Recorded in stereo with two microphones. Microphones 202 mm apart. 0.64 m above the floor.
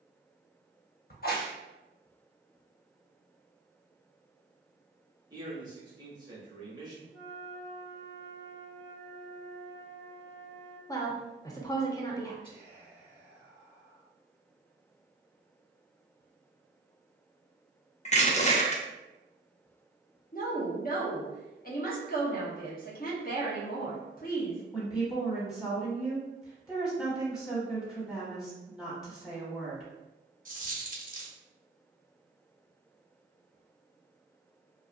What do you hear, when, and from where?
1.1 s a crack: 50° left (ahead or behind), 0.5 m
5.3 s a man speaking: 20° right (ahead or behind), 1.1 m
7.1 s a flute: 10° left (ahead or behind), 1.0 m
10.9 s a woman speaking: 15° left (ahead or behind), 0.6 m
12.4 s whispering: 25° left (ahead or behind), 1.8 m
18.1 s crushing: 35° left (ahead or behind), 0.5 m
20.3 s a woman speaking: 45° left (ahead or behind), 0.9 m
24.7 s a woman speaking: 15° left (ahead or behind), 1.1 m
30.4 s a dropped coin: 40° right (ahead or behind), 0.5 m